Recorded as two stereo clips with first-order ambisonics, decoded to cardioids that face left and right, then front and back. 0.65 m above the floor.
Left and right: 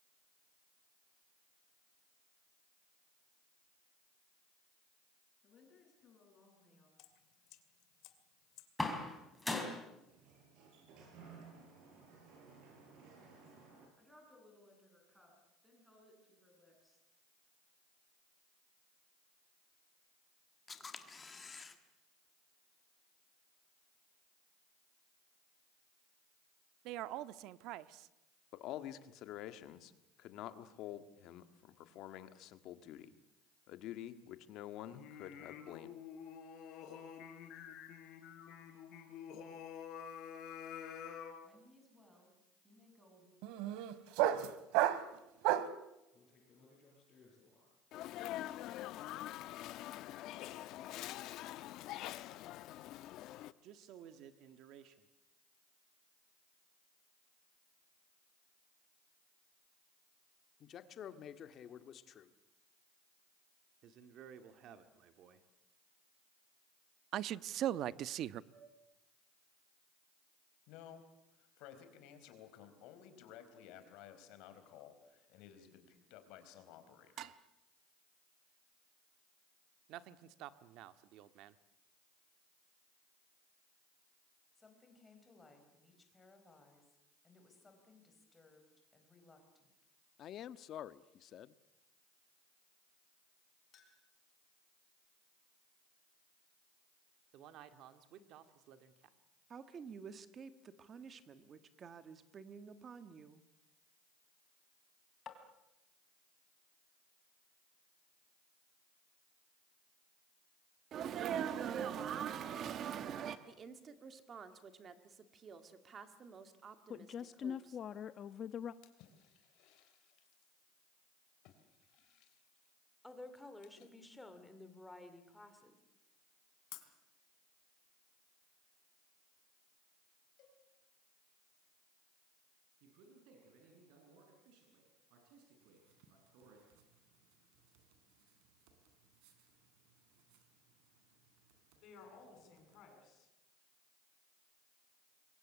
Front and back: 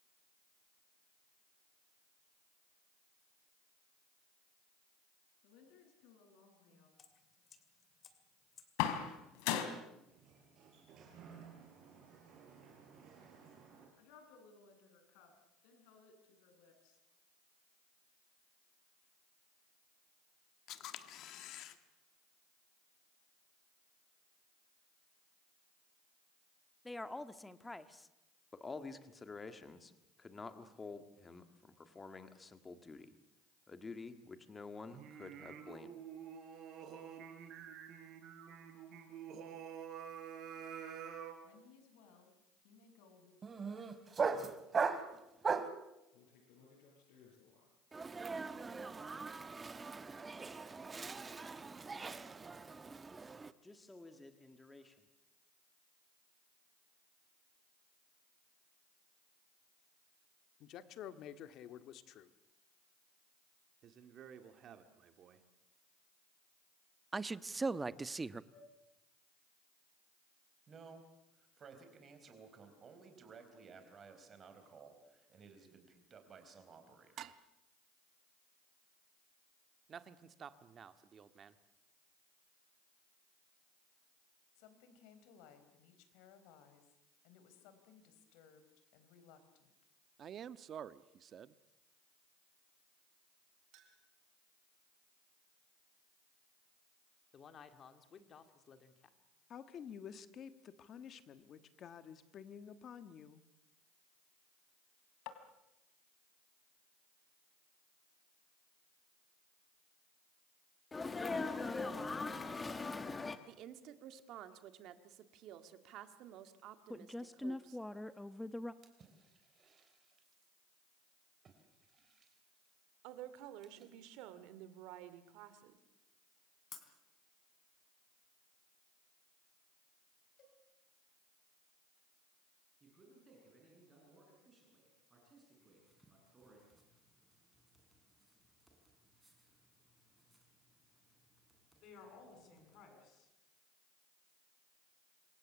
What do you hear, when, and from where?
5.4 s a woman speaking: 25° left, 7.5 m
7.0 s dripping: 65° left, 2.5 m
8.8 s a door slam: 5° left, 3.5 m
10.1 s a sliding door: 130° right, 6 m
14.0 s a woman speaking: straight ahead, 7.5 m
20.7 s a camera shutter: 20° left, 1.6 m
26.9 s a woman speaking: 85° right, 1.0 m
28.5 s a man speaking: 75° left, 1.6 m
34.9 s singing: 135° left, 4 m
41.4 s a woman speaking: 5° right, 6.5 m
43.4 s a dog barking: 110° right, 1.5 m
46.1 s a man speaking: 15° left, 9 m
47.9 s a sneeze: 110° left, 0.8 m
53.6 s a man speaking: 80° right, 1.4 m
60.6 s a man speaking: 40° left, 1.5 m
63.8 s a man speaking: 130° right, 1.6 m
67.1 s a man speaking: 105° right, 0.6 m
68.5 s a flute: 45° right, 9 m
70.7 s a man speaking: 115° left, 4 m
77.2 s dishes clattering: 135° right, 0.9 m
79.9 s a man speaking: 120° right, 1.2 m
84.5 s a woman speaking: 10° left, 4.5 m
90.2 s a man speaking: 130° left, 0.8 m
93.7 s a clink: 150° left, 3.5 m
97.3 s a man speaking: 60° right, 1.9 m
99.5 s a woman speaking: 40° right, 1.4 m
105.3 s tapping: 25° left, 2.5 m
110.9 s a sneeze: 70° right, 1.1 m
113.5 s a woman speaking: 150° right, 1.8 m
116.9 s a woman speaking: 85° left, 0.6 m
118.8 s a splash: 115° left, 3 m
123.0 s a woman speaking: 175° left, 2.5 m
126.7 s breaking glass: 60° left, 3 m
130.4 s a cowbell: 50° left, 6.5 m
132.8 s a man speaking: 110° right, 7 m
135.6 s writing: 95° right, 4.5 m
141.8 s a woman speaking: 45° left, 7.5 m